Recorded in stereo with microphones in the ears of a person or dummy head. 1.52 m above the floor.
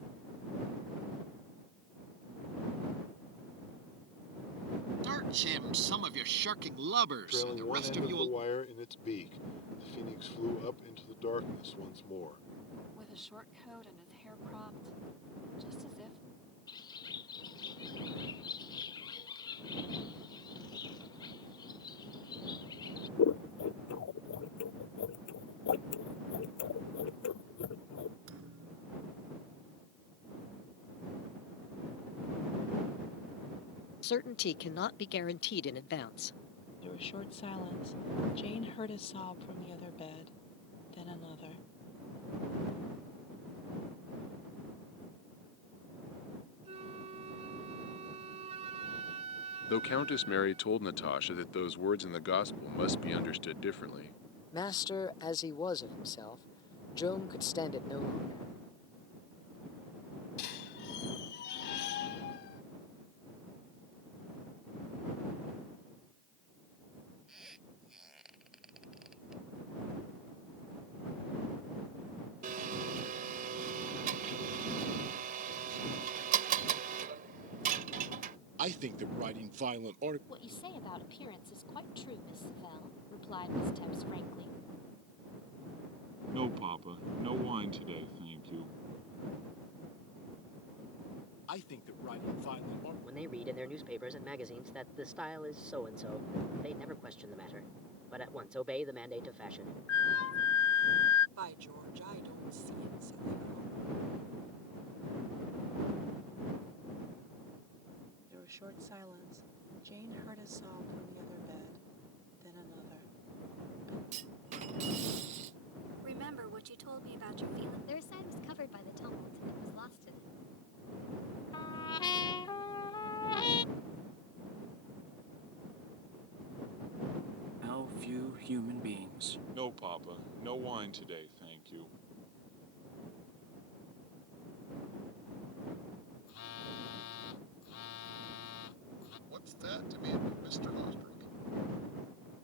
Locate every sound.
5.0 s a man speaking: 65° right (ahead or behind); by 8.3 s 55° right (ahead or behind)
7.3 s a man speaking: 35° left (ahead or behind)
12.9 s a woman speaking: centre (ahead or behind)
16.7 s a bird: 20° left (ahead or behind)
23.2 s scissors: 80° left
28.3 s a thud: 75° right (ahead or behind)
34.0 s a man speaking: 60° left (ahead or behind)
36.8 s a woman speaking: 30° left (ahead or behind)
46.6 s a flute: 35° right (ahead or behind)
49.7 s a man speaking: 60° left (ahead or behind)
54.5 s a man speaking: 20° left (ahead or behind)
60.4 s a squeak: 55° left (ahead or behind)
67.3 s a squeak: 5° right (ahead or behind)
72.4 s a blender: 45° right (ahead or behind)
78.6 s a man speaking: 40° right (ahead or behind)
80.3 s a woman speaking: 30° left (ahead or behind)
86.3 s a man speaking: 30° right (ahead or behind)
91.5 s a man speaking: 70° left (ahead or behind)
93.0 s a man speaking: 10° right (ahead or behind)
99.9 s a flute: 70° left (ahead or behind)
101.4 s a woman speaking: 85° right
108.3 s a woman speaking: 20° right (ahead or behind)
114.1 s a clunk: 40° right (ahead or behind)
116.0 s a woman speaking: 80° right
117.9 s a woman speaking: 85° left
121.5 s a trumpet: 25° left (ahead or behind)
127.6 s a man speaking: 60° right (ahead or behind)
129.5 s a man speaking: 25° right (ahead or behind)
136.3 s a phone buzzing: 70° left (ahead or behind)
139.3 s a man speaking: 65° right (ahead or behind)